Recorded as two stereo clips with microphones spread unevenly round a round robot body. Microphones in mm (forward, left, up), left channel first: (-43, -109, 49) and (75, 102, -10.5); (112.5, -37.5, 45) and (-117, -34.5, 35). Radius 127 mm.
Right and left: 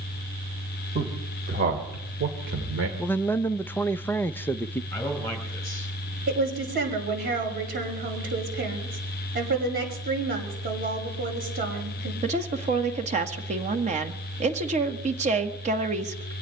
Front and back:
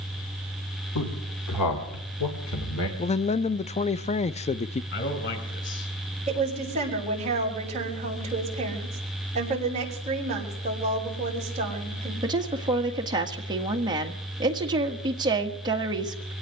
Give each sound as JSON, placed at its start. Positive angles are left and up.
{"t": 0.9, "sound": "a man speaking", "azimuth_deg": 5, "distance_m": 3.0}
{"t": 3.0, "sound": "a man speaking", "azimuth_deg": -15, "distance_m": 0.5}
{"t": 4.9, "sound": "a man speaking", "azimuth_deg": -40, "distance_m": 5.0}
{"t": 6.3, "sound": "a woman speaking", "azimuth_deg": 115, "distance_m": 6.0}
{"t": 12.2, "sound": "a woman speaking", "azimuth_deg": 110, "distance_m": 1.7}